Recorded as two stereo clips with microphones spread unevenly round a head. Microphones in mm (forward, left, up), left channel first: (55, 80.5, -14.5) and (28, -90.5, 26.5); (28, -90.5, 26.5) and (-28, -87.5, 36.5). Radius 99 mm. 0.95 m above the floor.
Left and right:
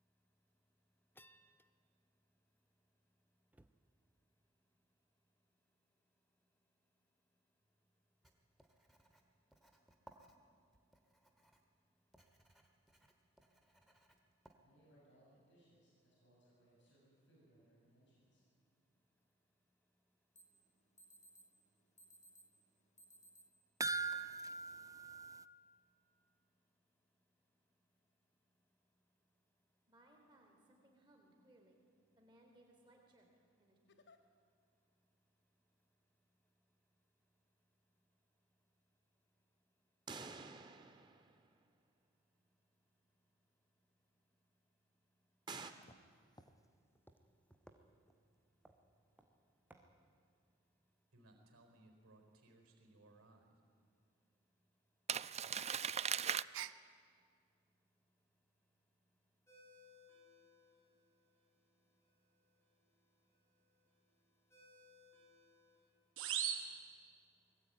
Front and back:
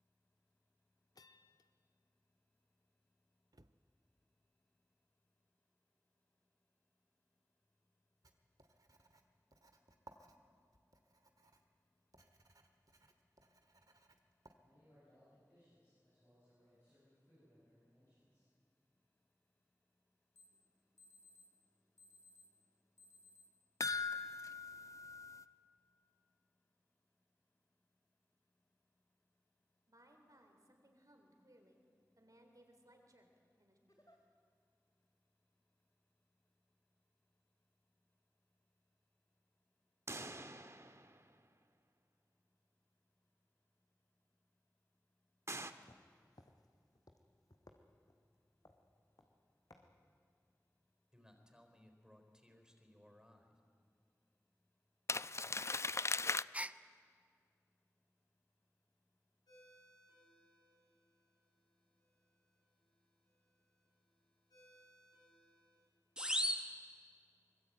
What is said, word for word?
Many of our delicate dishes, as well as our way of serving food, are their inventions. By and by, something hummed queerly. The man gave a slight jerk, and it... Do not tell me it brought tears to your eyes.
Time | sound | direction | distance
1.1 | a bell | straight ahead | 1.0 m
3.5 | a cupboard door | 175° left | 0.6 m
8.2 | writing | 175° left | 1.4 m
14.6 | a man speaking | 65° left | 7 m
20.4 | an alarm | 35° left | 2.5 m
23.8 | a chime | 35° right | 0.7 m
29.9 | a woman speaking | 170° right | 3.5 m
33.9 | a giggle | 60° left | 1.8 m
40.1 | a pop | 160° right | 0.9 m
45.8 | footsteps | 20° left | 1.8 m
51.1 | a man speaking | 105° right | 4.5 m
55.1 | crumpling | 50° right | 0.5 m
56.5 | a gasp | 110° right | 0.7 m
59.5 | a ringtone | 5° left | 9 m
66.2 | a siren | 105° right | 2.5 m